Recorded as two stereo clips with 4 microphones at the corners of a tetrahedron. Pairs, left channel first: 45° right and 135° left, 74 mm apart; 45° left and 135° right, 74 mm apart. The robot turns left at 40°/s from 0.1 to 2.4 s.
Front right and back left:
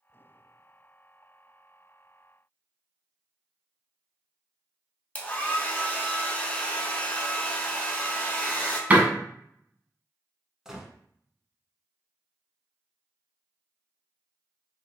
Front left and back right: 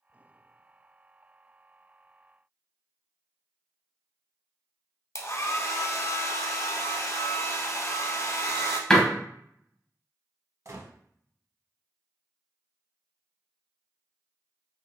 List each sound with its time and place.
5.2 s a hair dryer: 15° left, 0.5 m
8.9 s a door slam: 110° left, 0.8 m
10.7 s a gunshot: 145° right, 0.6 m